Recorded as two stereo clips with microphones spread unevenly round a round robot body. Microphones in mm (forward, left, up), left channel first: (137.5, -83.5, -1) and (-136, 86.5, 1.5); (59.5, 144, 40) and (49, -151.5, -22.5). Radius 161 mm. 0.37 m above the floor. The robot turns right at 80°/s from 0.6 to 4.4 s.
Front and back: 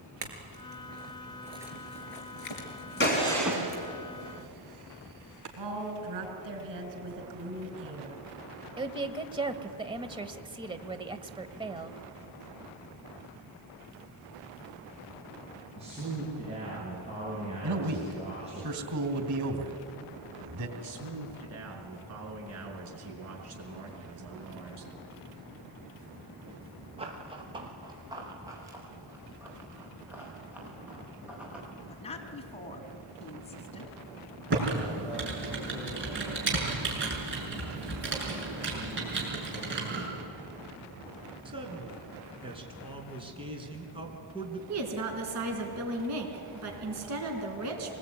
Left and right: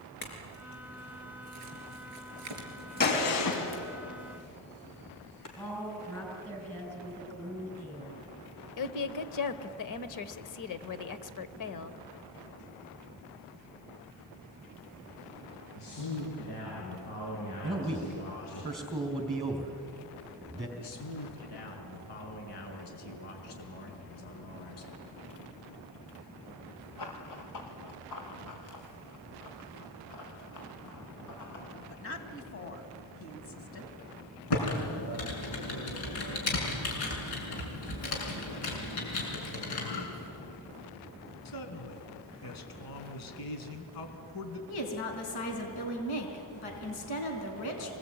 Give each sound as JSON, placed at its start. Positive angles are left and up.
{"t": 0.2, "sound": "a clink", "azimuth_deg": 150, "distance_m": 4.0}
{"t": 3.0, "sound": "a gunshot", "azimuth_deg": 25, "distance_m": 4.0}
{"t": 5.6, "sound": "a woman speaking", "azimuth_deg": 175, "distance_m": 5.0}
{"t": 8.8, "sound": "a woman speaking", "azimuth_deg": 75, "distance_m": 1.6}
{"t": 15.8, "sound": "a man speaking", "azimuth_deg": 75, "distance_m": 7.0}
{"t": 17.6, "sound": "a man speaking", "azimuth_deg": 180, "distance_m": 3.0}
{"t": 20.8, "sound": "a man speaking", "azimuth_deg": 105, "distance_m": 5.5}
{"t": 27.0, "sound": "running footsteps", "azimuth_deg": 75, "distance_m": 4.5}
{"t": 31.9, "sound": "a woman speaking", "azimuth_deg": 40, "distance_m": 2.5}
{"t": 34.5, "sound": "typing on a keyboard", "azimuth_deg": 95, "distance_m": 6.0}
{"t": 41.5, "sound": "a man speaking", "azimuth_deg": 75, "distance_m": 3.5}
{"t": 44.7, "sound": "a woman speaking", "azimuth_deg": 105, "distance_m": 4.5}